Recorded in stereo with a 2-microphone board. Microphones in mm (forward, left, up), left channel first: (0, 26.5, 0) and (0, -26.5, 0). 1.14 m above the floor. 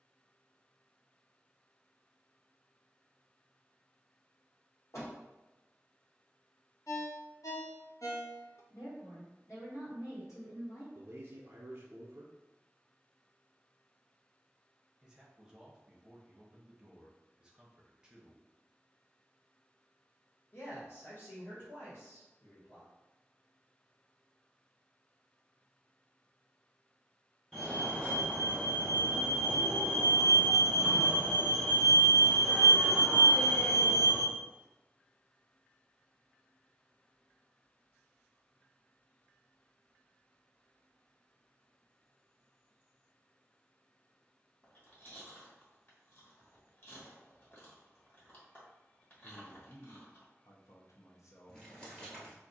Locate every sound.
4.9 s a door slam: 70° left (ahead or behind), 1.3 m
6.9 s a ringtone: 70° left (ahead or behind), 0.5 m
8.7 s a woman speaking: 85° left, 1.7 m
10.9 s a man speaking: 40° right (ahead or behind), 0.5 m
15.0 s a man speaking: 15° right (ahead or behind), 0.8 m
20.5 s a man speaking: 45° left (ahead or behind), 1.5 m
27.5 s a fire alarm: 15° left (ahead or behind), 1.2 m
44.6 s chewing: 45° left (ahead or behind), 1.2 m
49.2 s a man speaking: 70° left (ahead or behind), 0.7 m
51.5 s footsteps: 10° left (ahead or behind), 1.3 m